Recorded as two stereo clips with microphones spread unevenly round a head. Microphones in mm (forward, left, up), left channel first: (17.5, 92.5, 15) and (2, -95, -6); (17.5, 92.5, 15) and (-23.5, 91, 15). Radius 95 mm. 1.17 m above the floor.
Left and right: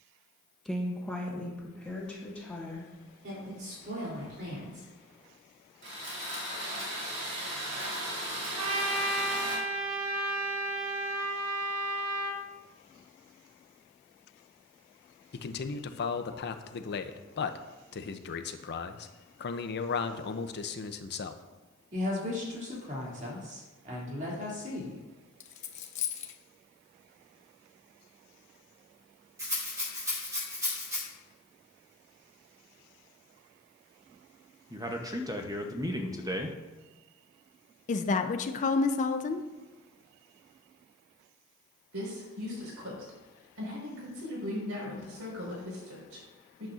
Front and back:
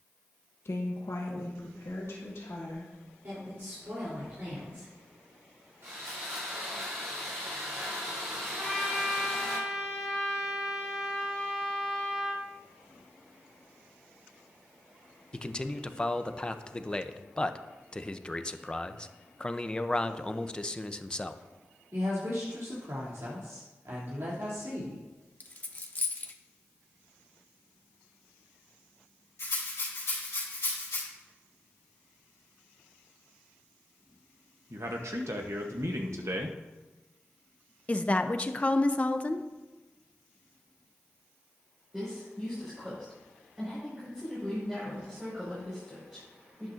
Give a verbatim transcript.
Jane quietly prepared to retire. That would spoil my plans. He continued to follow the path to the glade, but, to his great surprise, Carlini arrived almost as soon as himself. He has wished to surprise us, and let us see. You had a treat out here at the meeting today. Is that what you call Miss Alden? This use is closed, and having considerably narrowed the circle of his search, we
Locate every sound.
0.7 s a woman speaking: 5° right, 0.8 m; by 2.9 s straight ahead, 3 m
3.2 s a woman speaking: 135° right, 3.5 m
5.8 s sawing: 125° right, 2.5 m
8.6 s a trumpet: 95° right, 1.5 m
15.3 s a man speaking: 65° left, 0.7 m
21.9 s a woman speaking: 150° right, 3 m
25.4 s a dropped coin: 45° left, 1.0 m
29.4 s a rattle: 20° right, 4 m
34.7 s a man speaking: 170° right, 1.0 m
37.9 s a woman speaking: 40° left, 0.7 m
41.9 s a woman speaking: 95° right, 5 m